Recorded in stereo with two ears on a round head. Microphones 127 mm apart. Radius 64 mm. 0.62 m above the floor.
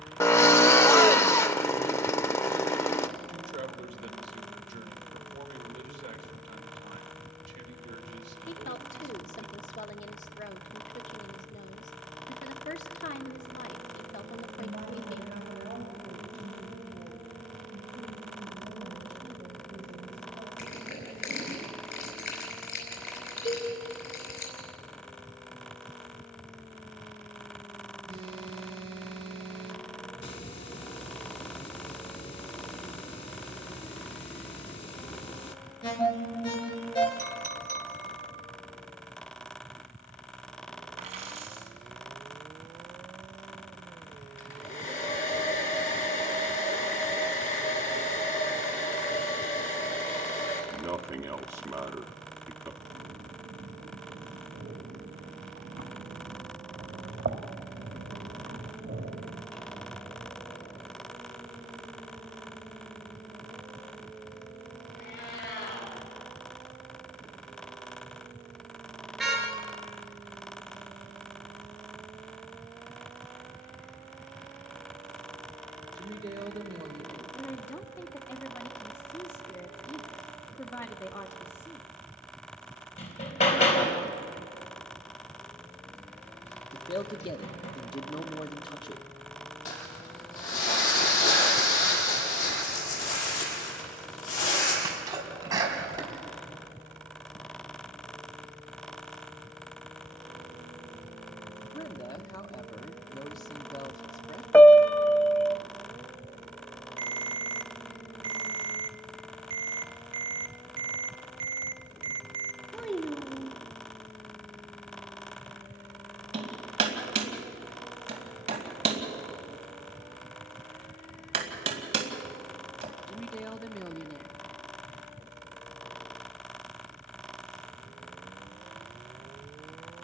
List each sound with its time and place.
0.2 s a drill: 20° left (ahead or behind), 0.7 m
3.2 s a man speaking: 50° right (ahead or behind), 1.9 m
8.5 s a woman speaking: 55° left (ahead or behind), 1.0 m
14.6 s a woman speaking: 70° right (ahead or behind), 2.5 m
20.6 s crushing: 80° left, 4.5 m
23.4 s a cowbell: 35° left (ahead or behind), 3.5 m
28.1 s a phone buzzing: 40° right (ahead or behind), 1.6 m
30.2 s a hiss: 40° left (ahead or behind), 0.9 m
35.8 s an alarm: 35° left (ahead or behind), 5.5 m
37.2 s a clink: 55° left (ahead or behind), 1.2 m
41.0 s a dropped coin: 50° right (ahead or behind), 3 m
44.4 s a hair dryer: 55° left (ahead or behind), 4 m
50.7 s a man speaking: 20° right (ahead or behind), 0.8 m
52.8 s breathing: 90° right, 1.2 m
59.5 s a squeak: 15° left (ahead or behind), 6 m
65.0 s a cat meowing: 85° left, 6.5 m
69.2 s a car horn: centre (ahead or behind), 4.5 m
76.0 s a woman speaking: 30° right (ahead or behind), 2.5 m
77.3 s a woman speaking: 20° left (ahead or behind), 0.8 m
83.0 s hammering: 50° left (ahead or behind), 3 m
86.7 s a man speaking: 35° left (ahead or behind), 0.9 m
89.7 s crumpling: 55° left (ahead or behind), 9 m
94.8 s a sneeze: 25° right (ahead or behind), 4.5 m
101.7 s a woman speaking: 25° left (ahead or behind), 0.7 m
104.5 s a piano: 10° left (ahead or behind), 0.5 m
107.0 s a ringtone: 35° right (ahead or behind), 0.6 m
112.7 s a child speaking: 5° left (ahead or behind), 0.8 m
116.3 s hammering: 45° right (ahead or behind), 2.5 m
123.1 s a woman speaking: 10° left (ahead or behind), 0.8 m